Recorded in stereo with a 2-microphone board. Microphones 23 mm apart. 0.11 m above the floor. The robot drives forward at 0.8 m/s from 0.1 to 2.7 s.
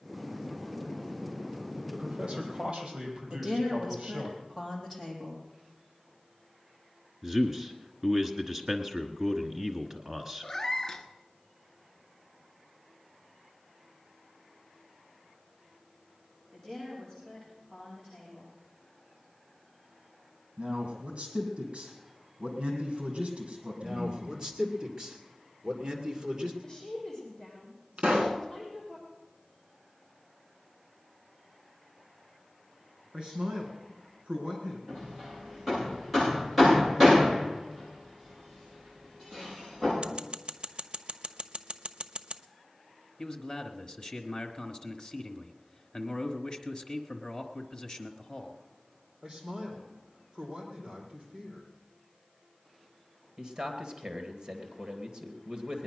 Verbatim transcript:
The professor cautiously The produced a dinner couple was of put shillings. upon the table. Zeus, who is the dispenser of good and evil to us. The dinner was put upon the table. Now, what styptics? What antiphlogistics? What now? What styptics? What antiphlogistics? The sheep is down. I smile. For what then? He was glad of this, as she admired Coniston exceedingly, and moreover wished to escape from her awkward position at the hall. I smiled, for what had I to fear? He stopped his carriage and said to Koremitsu, who was with him,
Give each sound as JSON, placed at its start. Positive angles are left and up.
{"t": 1.9, "sound": "a man speaking", "side_deg": -45, "distance_m": 3.5}
{"t": 3.3, "sound": "a woman speaking", "side_deg": -5, "distance_m": 4.0}
{"t": 7.2, "sound": "a man speaking", "side_deg": -20, "distance_m": 1.2}
{"t": 10.4, "sound": "a cat meowing", "side_deg": 25, "distance_m": 1.0}
{"t": 16.5, "sound": "a woman speaking", "side_deg": 15, "distance_m": 8.5}
{"t": 20.6, "sound": "a man speaking", "side_deg": -45, "distance_m": 3.5}
{"t": 23.8, "sound": "a man speaking", "side_deg": -25, "distance_m": 2.5}
{"t": 26.6, "sound": "a woman speaking", "side_deg": 25, "distance_m": 4.5}
{"t": 28.0, "sound": "a pop", "side_deg": -55, "distance_m": 2.5}
{"t": 33.1, "sound": "a man speaking", "side_deg": -50, "distance_m": 6.0}
{"t": 34.9, "sound": "hammering", "side_deg": 0, "distance_m": 9.5}
{"t": 40.0, "sound": "scissors", "side_deg": -45, "distance_m": 0.5}
{"t": 43.2, "sound": "a man speaking", "side_deg": 35, "distance_m": 1.2}
{"t": 49.2, "sound": "a man speaking", "side_deg": -30, "distance_m": 4.0}
{"t": 53.4, "sound": "a man speaking", "side_deg": -35, "distance_m": 2.0}